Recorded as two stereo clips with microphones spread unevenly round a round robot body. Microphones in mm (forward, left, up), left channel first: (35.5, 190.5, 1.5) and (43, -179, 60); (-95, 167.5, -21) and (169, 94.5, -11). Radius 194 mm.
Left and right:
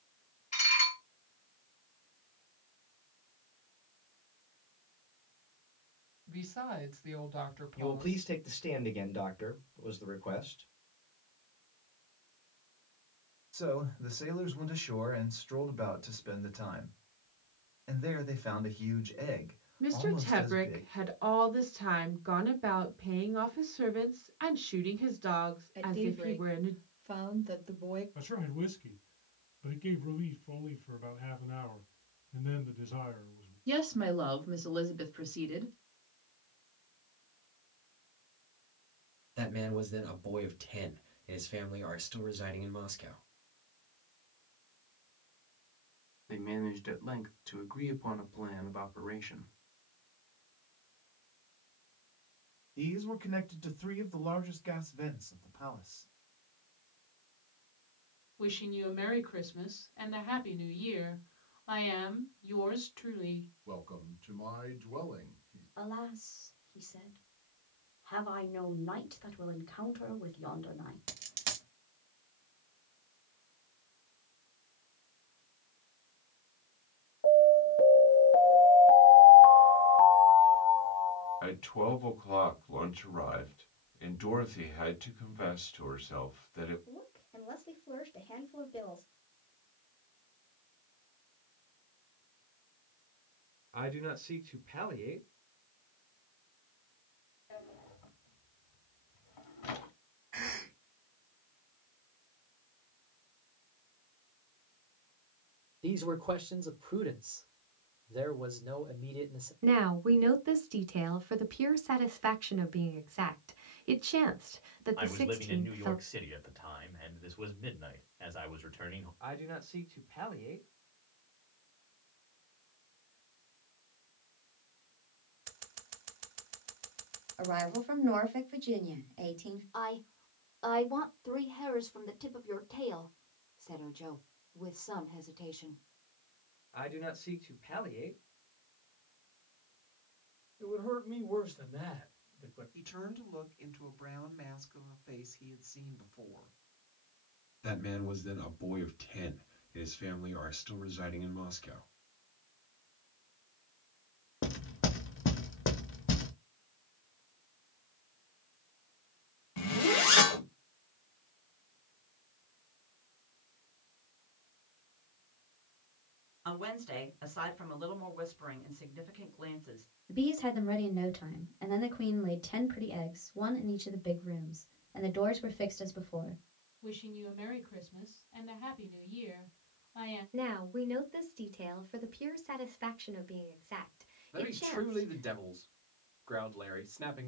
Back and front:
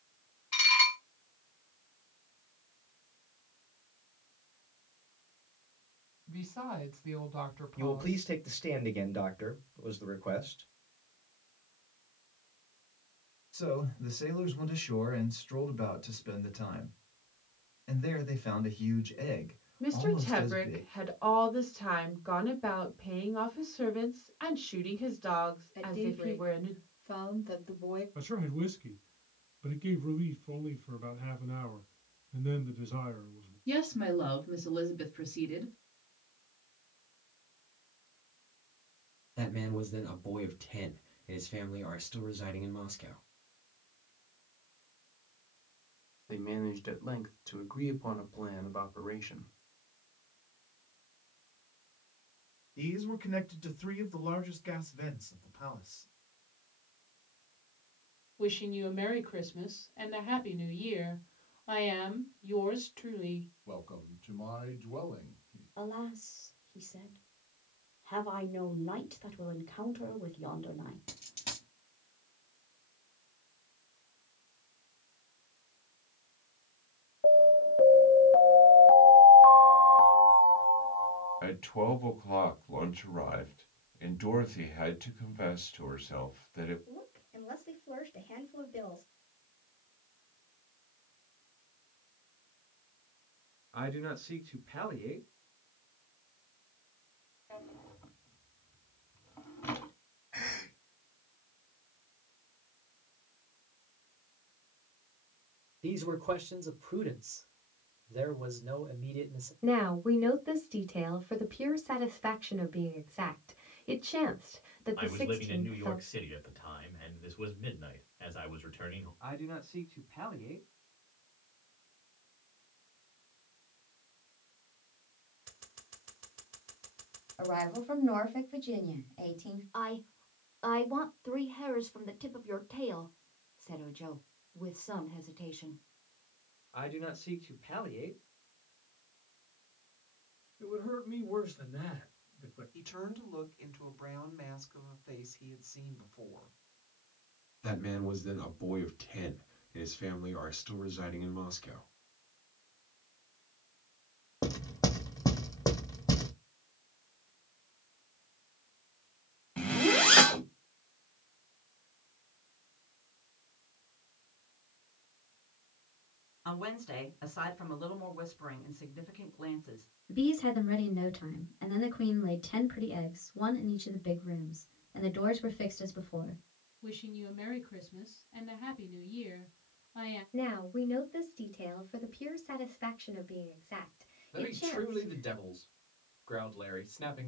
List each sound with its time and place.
0.5 s dishes clattering: 160° left, 1.7 m
6.3 s a woman speaking: 105° right, 1.2 m
7.8 s a man speaking: 100° left, 1.5 m
13.5 s a man speaking: straight behind, 1.6 m
19.8 s a woman speaking: 110° right, 1.1 m
25.8 s a woman speaking: 165° right, 1.1 m
28.1 s a man speaking: 45° left, 1.1 m
33.7 s a woman speaking: 140° right, 2 m
39.4 s a man speaking: 120° right, 1.3 m
46.3 s a man speaking: 95° left, 1.4 m
52.8 s a man speaking: 155° left, 2.0 m
58.4 s a woman speaking: 110° left, 1.7 m
63.7 s a man speaking: 135° right, 1.9 m
65.8 s a woman speaking: 110° left, 1.8 m
71.1 s a dropped coin: 125° right, 0.8 m
77.2 s an alarm: 140° left, 1.2 m
81.4 s a man speaking: 120° left, 2.0 m
86.9 s a woman speaking: 140° left, 1.4 m
93.7 s a man speaking: 20° right, 1.2 m
97.5 s a drawer: 85° left, 1.3 m
100.3 s a cough: 115° right, 1.6 m
105.8 s a man speaking: 10° right, 0.8 m
109.6 s a woman speaking: 95° right, 0.9 m
115.0 s a man speaking: 175° right, 1.7 m
119.2 s a man speaking: 110° right, 1.0 m
125.5 s scissors: 75° right, 0.7 m
127.4 s a woman speaking: 125° right, 1.3 m
129.7 s a woman speaking: 95° left, 1.2 m
136.7 s a man speaking: 120° left, 1.4 m
140.6 s a man speaking: 170° right, 1.8 m
142.7 s a woman speaking: 150° left, 2 m
147.6 s a man speaking: 145° left, 2.5 m
154.4 s knocking: 95° left, 0.8 m
159.6 s a zipper: 80° left, 1.1 m
166.4 s a woman speaking: 150° right, 2 m
170.1 s a woman speaking: 160° left, 1.8 m
176.8 s a woman speaking: 155° left, 2.5 m
180.3 s a woman speaking: 155° right, 1.1 m
184.3 s a man speaking: 175° left, 1.4 m